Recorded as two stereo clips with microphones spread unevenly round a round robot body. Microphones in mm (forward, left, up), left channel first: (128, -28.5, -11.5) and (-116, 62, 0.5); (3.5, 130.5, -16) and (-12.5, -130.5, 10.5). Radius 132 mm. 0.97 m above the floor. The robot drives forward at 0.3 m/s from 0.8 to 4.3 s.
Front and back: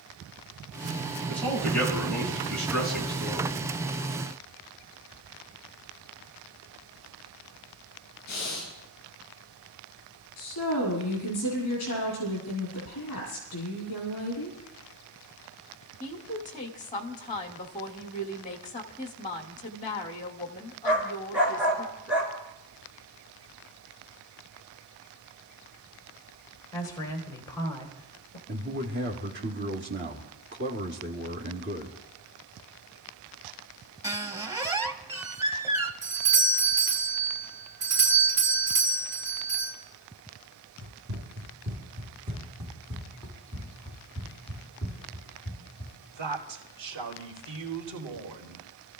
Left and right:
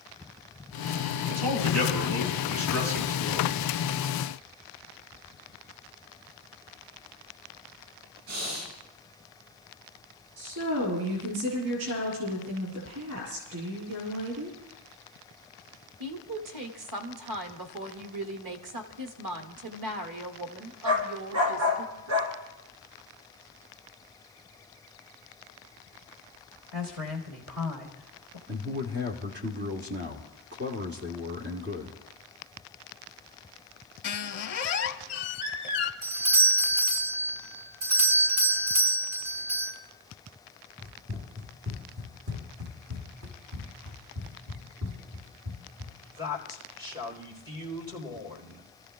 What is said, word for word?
It's altogether a most distressing story. So, you consider your childhood a thing of the past, do you, young lady? It will take some time before he really makes up his mind to marry a woman of your discipline. As for Anthony Pye... And who would have her two girls now, clever as they were and good? That shall ye feel to morn.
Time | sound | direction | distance
1.3 | a man speaking | 105° right | 6 m
8.3 | breathing | 65° right | 5 m
10.4 | a woman speaking | 60° right | 8.5 m
16.0 | a woman speaking | 80° right | 1.6 m
20.9 | a dog barking | 115° right | 3 m
26.7 | a woman speaking | 95° right | 3.5 m
28.5 | a man speaking | 145° right | 2 m
34.0 | a squeak | 95° left | 0.9 m
36.0 | a doorbell | 150° right | 8 m
40.8 | running footsteps | 165° right | 2.5 m
46.0 | a woman speaking | 170° right | 3.5 m